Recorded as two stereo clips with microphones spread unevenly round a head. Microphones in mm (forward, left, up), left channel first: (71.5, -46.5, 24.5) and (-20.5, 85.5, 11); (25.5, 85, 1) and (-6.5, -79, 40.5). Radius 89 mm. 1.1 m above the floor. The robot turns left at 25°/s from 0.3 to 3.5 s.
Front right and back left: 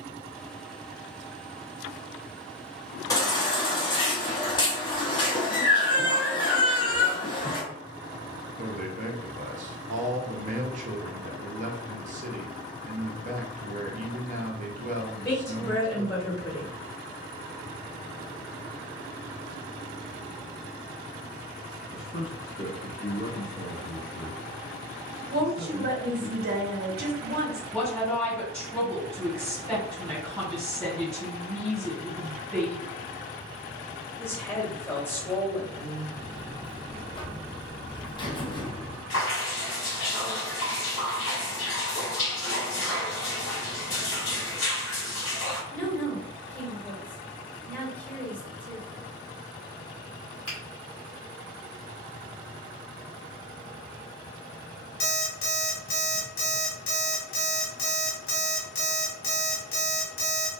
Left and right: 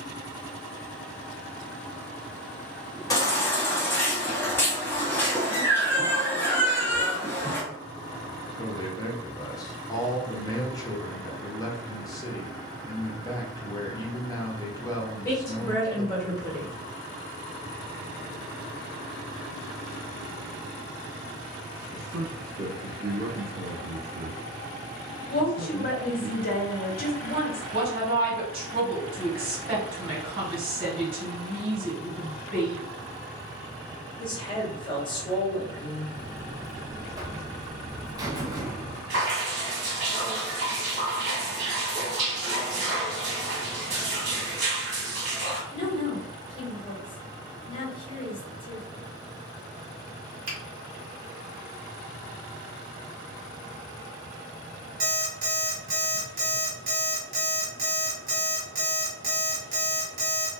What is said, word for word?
Well, they begged with us, all the male children that were left in the city, and moved back to where even now they dwell. Baked bread and butter pudding. Won't you let me see Diana just once? What have I but trouble to expect when I condescended to reason with a baby? His head felt swollen and no, no, he was. Now curious too.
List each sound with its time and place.
3.1 s a baby crying: straight ahead, 0.7 m; by 7.6 s 10° right, 0.7 m
8.6 s a man speaking: 130° left, 0.7 m
15.2 s a woman speaking: 15° left, 1.2 m
21.9 s a man speaking: 95° right, 1.2 m
25.3 s a woman speaking: 105° left, 1.0 m
27.7 s a woman speaking: 145° right, 1.4 m
34.2 s a woman speaking: 25° left, 1.2 m
36.1 s a buzzer: 30° right, 0.6 m
39.1 s dripping: 75° right, 1.3 m
45.7 s a woman speaking: 25° left, 1.1 m
50.5 s a finger snap: 145° right, 1.3 m
55.0 s an alarm clock: 65° right, 1.5 m